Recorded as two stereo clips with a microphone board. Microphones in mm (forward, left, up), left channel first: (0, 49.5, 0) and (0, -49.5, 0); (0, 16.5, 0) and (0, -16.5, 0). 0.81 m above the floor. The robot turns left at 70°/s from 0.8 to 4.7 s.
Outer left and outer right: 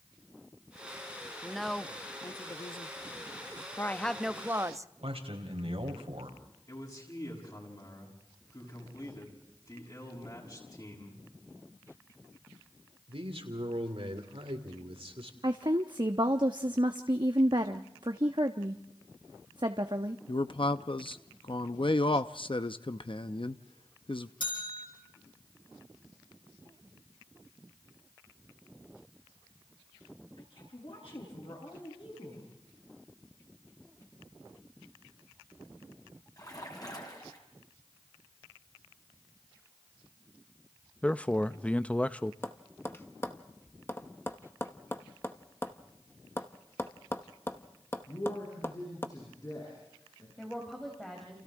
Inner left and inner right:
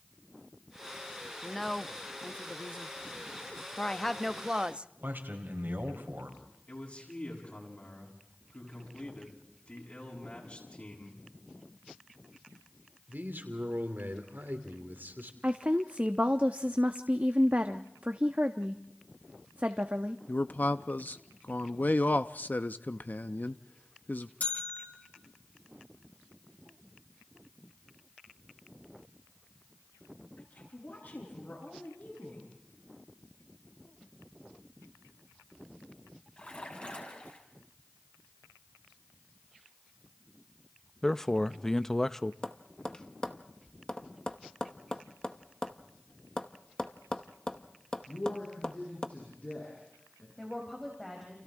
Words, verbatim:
No, enter the reason. For I have no claws. Question in the old form. It was he of Connemara who completed the ill-matched team. These rural men ivy with suspicion. I fancy Baldos's must be even better, for he heard me, said Beverly. Your papa's gone way off, said his companion. His watching for all the evening. Therefore, the intellectual you are condemned to death. They wore public badges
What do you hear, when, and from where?
1.4 s a woman speaking: 10° right (ahead or behind), 0.7 m; by 4.9 s 30° right (ahead or behind), 0.7 m
5.0 s a man speaking: 80° right, 4 m
6.7 s a man speaking: 45° left (ahead or behind), 7.5 m
13.1 s a man speaking: 75° right (ahead or behind), 3 m
15.4 s a woman speaking: 50° right (ahead or behind), 0.9 m
20.3 s a man speaking: 60° left (ahead or behind), 0.6 m
24.4 s a bell: 55° left (ahead or behind), 6.5 m
30.4 s a woman speaking: 65° left (ahead or behind), 10 m
36.4 s a splash: 40° left (ahead or behind), 4.5 m
41.0 s a man speaking: 15° left (ahead or behind), 0.5 m
42.4 s tapping: 25° left (ahead or behind), 1.1 m
48.1 s a man speaking: 40° left (ahead or behind), 7.5 m
50.4 s a woman speaking: 5° left (ahead or behind), 4 m